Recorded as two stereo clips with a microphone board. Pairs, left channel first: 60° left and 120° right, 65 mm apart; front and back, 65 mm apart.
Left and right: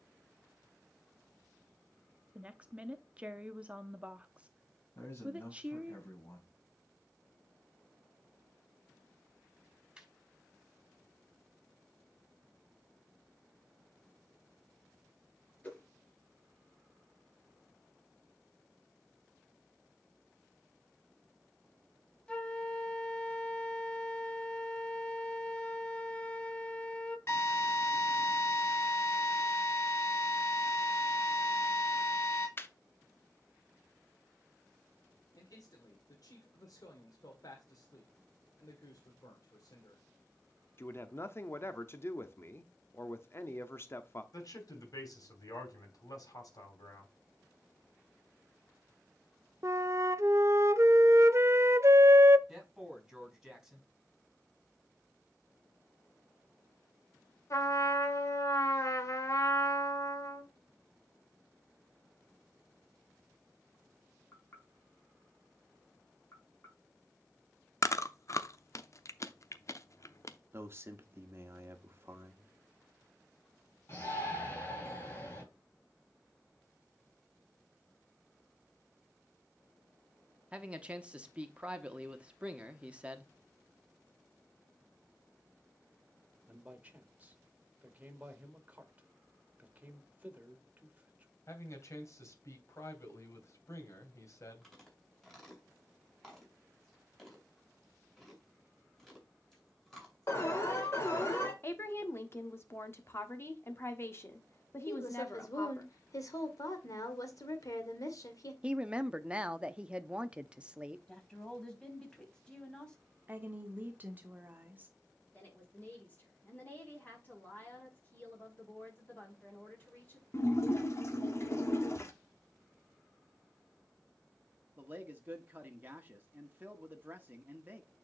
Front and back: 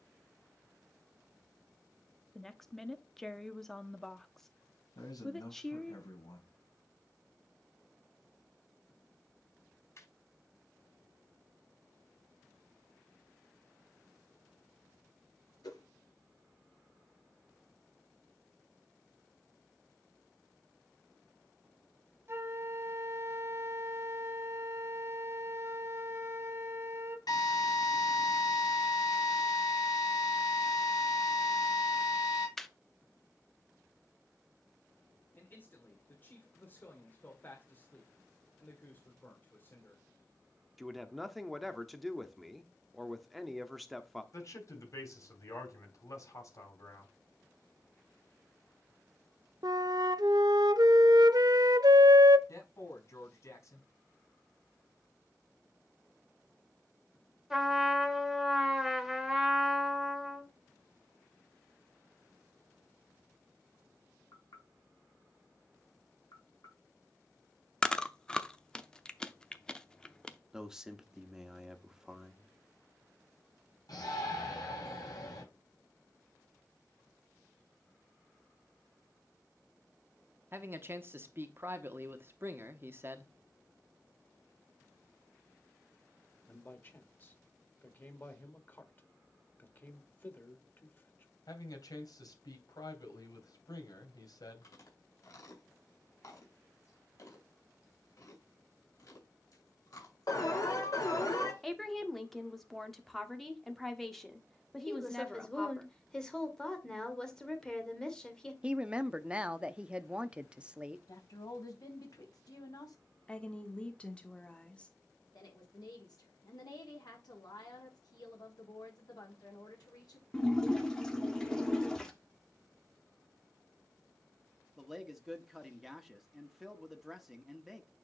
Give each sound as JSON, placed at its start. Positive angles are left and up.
{"t": 2.4, "sound": "a woman speaking", "azimuth_deg": -80, "distance_m": 0.7}
{"t": 5.0, "sound": "a man speaking", "azimuth_deg": 5, "distance_m": 3.5}
{"t": 10.0, "sound": "laughter", "azimuth_deg": -45, "distance_m": 4.0}
{"t": 15.6, "sound": "a whoosh", "azimuth_deg": -10, "distance_m": 3.0}
{"t": 22.3, "sound": "a flute", "azimuth_deg": 130, "distance_m": 0.8}
{"t": 27.3, "sound": "a drill", "azimuth_deg": 5, "distance_m": 4.0}
{"t": 32.6, "sound": "laughter", "azimuth_deg": 80, "distance_m": 0.9}
{"t": 35.3, "sound": "a man speaking", "azimuth_deg": 55, "distance_m": 2.0}
{"t": 40.8, "sound": "a man speaking", "azimuth_deg": 90, "distance_m": 0.9}
{"t": 44.3, "sound": "a man speaking", "azimuth_deg": 35, "distance_m": 3.0}
{"t": 49.6, "sound": "a flute", "azimuth_deg": -170, "distance_m": 0.5}
{"t": 52.5, "sound": "a man speaking", "azimuth_deg": -35, "distance_m": 5.0}
{"t": 57.5, "sound": "a trumpet", "azimuth_deg": 95, "distance_m": 1.4}
{"t": 64.3, "sound": "knocking", "azimuth_deg": 5, "distance_m": 4.0}
{"t": 67.8, "sound": "chewing", "azimuth_deg": 75, "distance_m": 0.7}
{"t": 70.5, "sound": "a man speaking", "azimuth_deg": -100, "distance_m": 1.2}
{"t": 73.9, "sound": "a shout", "azimuth_deg": 10, "distance_m": 5.0}
{"t": 80.5, "sound": "a man speaking", "azimuth_deg": 180, "distance_m": 1.0}
{"t": 86.5, "sound": "a man speaking", "azimuth_deg": -55, "distance_m": 1.5}
{"t": 91.5, "sound": "a man speaking", "azimuth_deg": 15, "distance_m": 2.5}
{"t": 94.6, "sound": "chewing", "azimuth_deg": -25, "distance_m": 4.0}
{"t": 100.3, "sound": "an alarm", "azimuth_deg": 15, "distance_m": 3.0}
{"t": 101.6, "sound": "a woman speaking", "azimuth_deg": 85, "distance_m": 1.4}
{"t": 104.9, "sound": "a woman speaking", "azimuth_deg": 80, "distance_m": 2.0}
{"t": 108.6, "sound": "a woman speaking", "azimuth_deg": -150, "distance_m": 0.6}
{"t": 111.1, "sound": "a woman speaking", "azimuth_deg": -20, "distance_m": 3.0}
{"t": 113.3, "sound": "a woman speaking", "azimuth_deg": -70, "distance_m": 1.2}
{"t": 115.3, "sound": "a woman speaking", "azimuth_deg": -5, "distance_m": 5.5}
{"t": 120.3, "sound": "a splash", "azimuth_deg": 75, "distance_m": 1.4}
{"t": 124.8, "sound": "a man speaking", "azimuth_deg": -95, "distance_m": 1.3}